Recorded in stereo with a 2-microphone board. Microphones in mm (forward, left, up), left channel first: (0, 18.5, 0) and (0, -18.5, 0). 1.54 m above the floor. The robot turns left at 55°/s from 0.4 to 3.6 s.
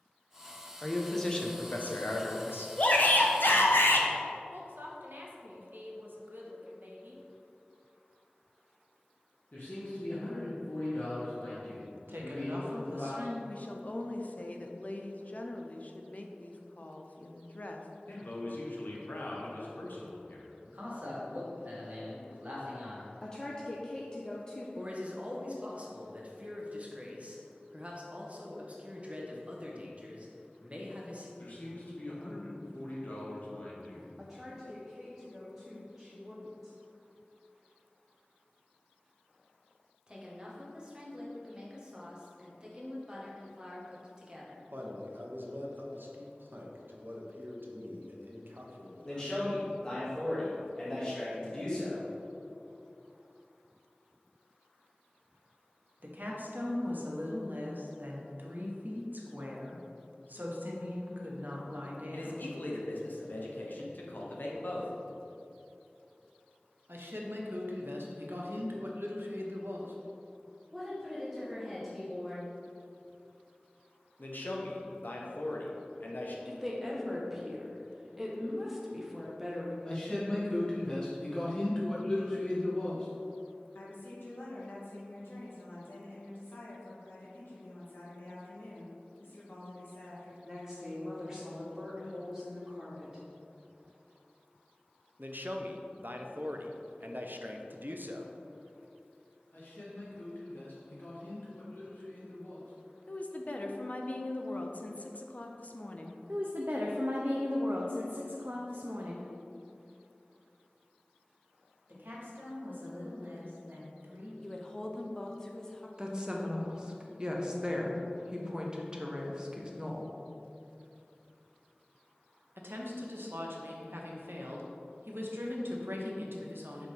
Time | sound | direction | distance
0.8 | a man speaking | 170° right | 0.8 m
2.8 | a shout | 150° left | 0.9 m
4.5 | a woman speaking | 65° right (ahead or behind) | 1.0 m
9.5 | a man speaking | 55° left (ahead or behind) | 1.3 m
12.1 | a woman speaking | 80° right | 1.2 m
13.5 | a woman speaking | 45° left (ahead or behind) | 0.6 m
18.1 | a man speaking | 55° left (ahead or behind) | 1.1 m
20.6 | a man speaking | 50° right (ahead or behind) | 2 m
23.2 | a woman speaking | 20° left (ahead or behind) | 0.6 m
24.8 | a man speaking | 35° right (ahead or behind) | 0.8 m
31.4 | a man speaking | 40° left (ahead or behind) | 1.5 m
34.2 | a woman speaking | 10° right (ahead or behind) | 0.9 m
40.1 | a woman speaking | 30° right (ahead or behind) | 1.3 m
44.7 | a man speaking | 65° right (ahead or behind) | 0.9 m
49.0 | a man speaking | 20° left (ahead or behind) | 1.8 m
56.0 | a woman speaking | 55° right (ahead or behind) | 1.1 m
62.1 | a man speaking | 55° left (ahead or behind) | 0.9 m
66.9 | a man speaking | 85° right | 1.0 m
70.7 | a woman speaking | 5° right (ahead or behind) | 1.1 m
74.2 | a man speaking | 50° left (ahead or behind) | 1.0 m
76.5 | a woman speaking | 10° right (ahead or behind) | 1.0 m
79.8 | a man speaking | 25° left (ahead or behind) | 1.8 m
83.8 | a woman speaking | 70° left (ahead or behind) | 1.1 m
90.4 | a woman speaking | 15° right (ahead or behind) | 2 m
95.2 | a man speaking | 60° right (ahead or behind) | 0.5 m
99.5 | a man speaking | 65° left (ahead or behind) | 1.9 m
103.1 | a woman speaking | 40° left (ahead or behind) | 0.6 m
106.3 | a woman speaking | 70° right (ahead or behind) | 0.6 m
111.9 | a woman speaking | 75° right (ahead or behind) | 1.7 m
114.4 | a woman speaking | 15° left (ahead or behind) | 0.7 m
116.0 | a woman speaking | 25° right (ahead or behind) | 0.8 m
122.6 | a woman speaking | 80° right | 0.9 m